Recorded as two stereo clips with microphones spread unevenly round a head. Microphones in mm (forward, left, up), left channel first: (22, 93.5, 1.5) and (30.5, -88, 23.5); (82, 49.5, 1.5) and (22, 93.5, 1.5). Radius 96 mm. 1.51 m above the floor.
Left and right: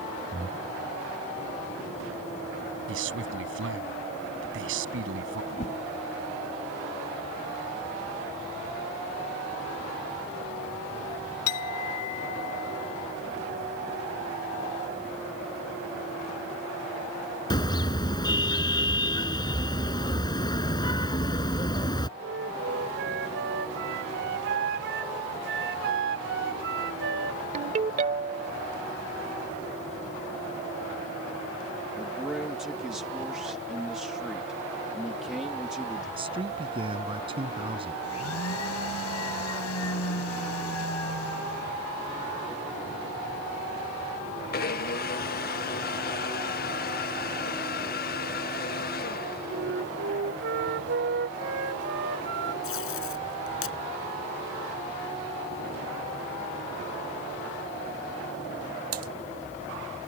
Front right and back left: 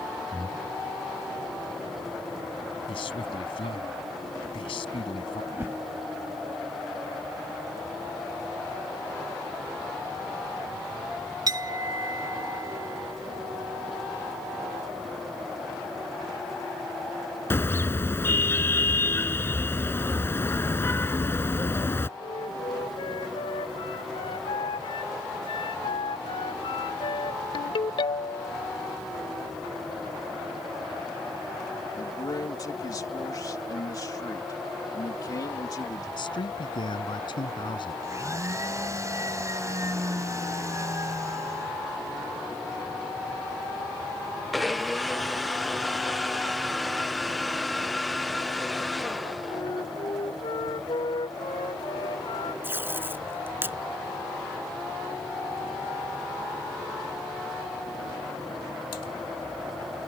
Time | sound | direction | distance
0.3 | breathing | 145° right | ?
2.9 | a man speaking | 70° right | ?
5.5 | a whoosh | 120° left | ?
11.5 | a clink | 110° left | ?
17.5 | a car horn | 25° left | ?
22.2 | a flute | 65° right | ?
27.5 | a ringtone | 40° right | ?
32.0 | a man speaking | straight ahead | ?
36.2 | a man speaking | 25° right | ?
38.0 | a blender | 95° left | ?
44.5 | a blender | 55° left | ?
49.5 | a flute | 70° right | ?
52.6 | tape being pulled | 85° left | ?
58.9 | typing on a keyboard | 90° right | ?